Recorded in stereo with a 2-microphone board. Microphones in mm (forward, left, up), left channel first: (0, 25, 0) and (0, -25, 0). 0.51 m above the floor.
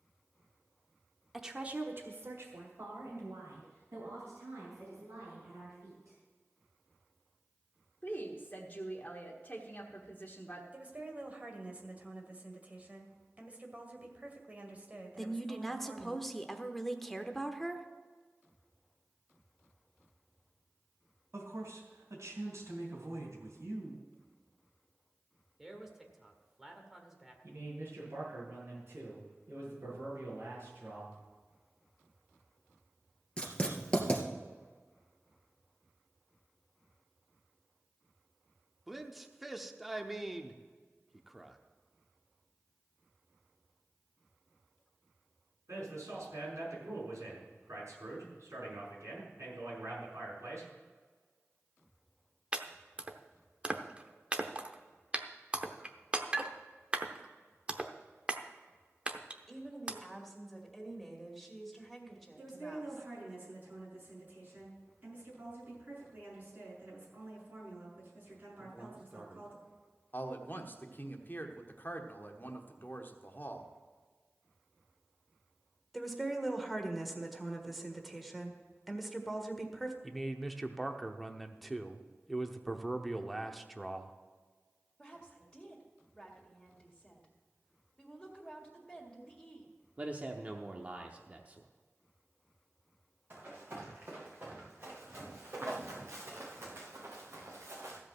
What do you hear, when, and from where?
1.3 s a woman speaking: 5° right (ahead or behind), 1.1 m; by 6.1 s 70° right (ahead or behind), 7 m
8.0 s a woman speaking: 30° left (ahead or behind), 1.3 m
10.7 s a woman speaking: 30° right (ahead or behind), 1.9 m
15.2 s a woman speaking: 5° left (ahead or behind), 0.9 m
21.3 s a man speaking: 75° right (ahead or behind), 3 m
25.6 s a man speaking: 5° right (ahead or behind), 1.9 m
27.4 s a man speaking: 50° right (ahead or behind), 6 m
33.4 s writing: 20° left (ahead or behind), 1.9 m
38.9 s a man speaking: 5° right (ahead or behind), 0.8 m
45.7 s a man speaking: 65° right (ahead or behind), 6 m
52.5 s chopping: 20° right (ahead or behind), 0.8 m
59.5 s a woman speaking: centre (ahead or behind), 2.5 m
62.4 s a woman speaking: 40° right (ahead or behind), 6.5 m
68.6 s a man speaking: 20° right (ahead or behind), 1.2 m
70.1 s a man speaking: 40° left (ahead or behind), 1.2 m
75.9 s a woman speaking: centre (ahead or behind), 1.5 m
80.0 s a man speaking: centre (ahead or behind), 0.8 m
85.0 s a woman speaking: 10° left (ahead or behind), 1.9 m
90.0 s a man speaking: 25° right (ahead or behind), 0.8 m
93.3 s running footsteps: 45° right (ahead or behind), 5 m; by 98.0 s 60° right (ahead or behind), 3 m